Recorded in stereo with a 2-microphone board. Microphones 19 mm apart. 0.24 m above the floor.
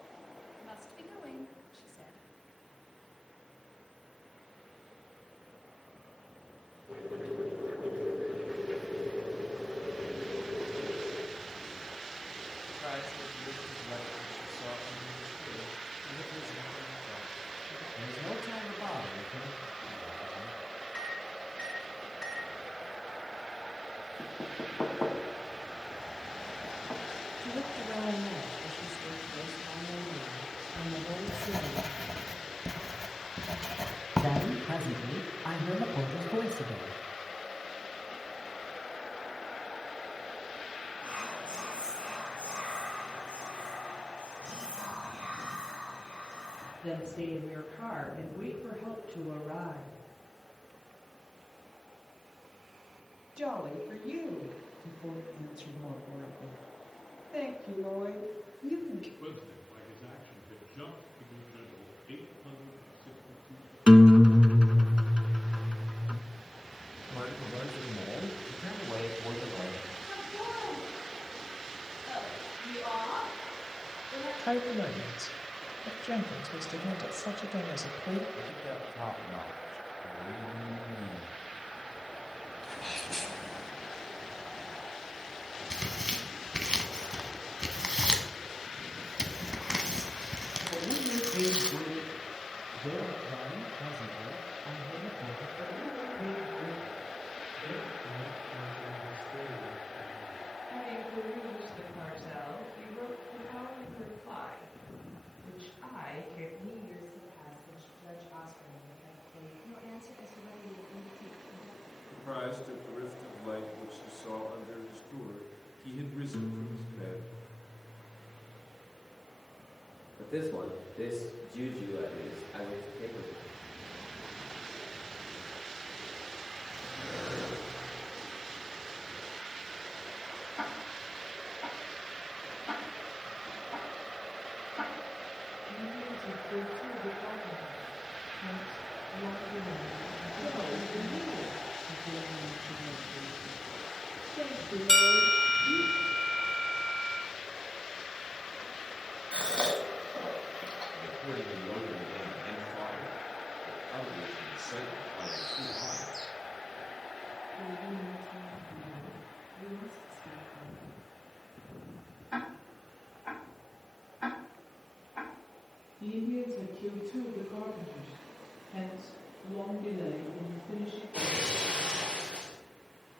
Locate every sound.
0.6 s a woman speaking: centre (ahead or behind), 1.6 m
6.9 s boiling: 70° right (ahead or behind), 3.5 m
12.7 s a man speaking: 30° right (ahead or behind), 1.2 m
18.0 s a man speaking: centre (ahead or behind), 1.3 m
20.9 s a microwave: 45° left (ahead or behind), 2.5 m
24.2 s knocking: 10° right (ahead or behind), 1.4 m
27.4 s a woman speaking: 25° right (ahead or behind), 4.5 m
30.8 s writing: 30° left (ahead or behind), 0.7 m
34.2 s a man speaking: 40° left (ahead or behind), 1.2 m
41.0 s whispering: 60° right (ahead or behind), 1.9 m
46.8 s a woman speaking: 65° right (ahead or behind), 3 m
53.4 s a woman speaking: 45° right (ahead or behind), 1.9 m
59.2 s a man speaking: 65° left (ahead or behind), 2.5 m
63.9 s a guitar: 50° right (ahead or behind), 0.6 m
67.1 s a man speaking: 20° left (ahead or behind), 1.0 m
68.5 s a man speaking: 35° right (ahead or behind), 1.8 m
70.1 s laughter: 25° left (ahead or behind), 5.5 m
74.4 s a woman speaking: 25° left (ahead or behind), 1.1 m
78.3 s a man speaking: 10° right (ahead or behind), 1.1 m
82.6 s a sneeze: 10° left (ahead or behind), 1.6 m
85.7 s tearing paper: 40° right (ahead or behind), 1.1 m
90.7 s a man speaking: 55° right (ahead or behind), 2 m
93.2 s a man speaking: 35° left (ahead or behind), 1.2 m
95.6 s a man speaking: 70° right (ahead or behind), 5.5 m
98.0 s a man speaking: 65° left (ahead or behind), 3 m
100.7 s a woman speaking: 65° left (ahead or behind), 4 m
106.6 s a woman speaking: 35° left (ahead or behind), 4.5 m
109.6 s a woman speaking: 25° right (ahead or behind), 3.5 m
112.1 s a man speaking: 5° left (ahead or behind), 3 m
116.3 s a guitar: 30° right (ahead or behind), 1.4 m
120.2 s a man speaking: centre (ahead or behind), 5 m
126.7 s breathing: 55° left (ahead or behind), 5 m
130.6 s ticking: 30° right (ahead or behind), 5.5 m
135.7 s a woman speaking: 65° right (ahead or behind), 4.5 m
140.4 s a woman speaking: 50° right (ahead or behind), 5 m
144.9 s a bell: 25° left (ahead or behind), 1.4 m
149.3 s a gasp: 55° right (ahead or behind), 2 m
150.9 s a man speaking: 35° left (ahead or behind), 3 m
155.2 s a bird: 35° left (ahead or behind), 3 m
157.6 s a woman speaking: 35° right (ahead or behind), 3.5 m
162.3 s ticking: 25° right (ahead or behind), 3.5 m
166.0 s a woman speaking: 25° left (ahead or behind), 5.5 m
171.1 s breaking glass: 80° right, 3.5 m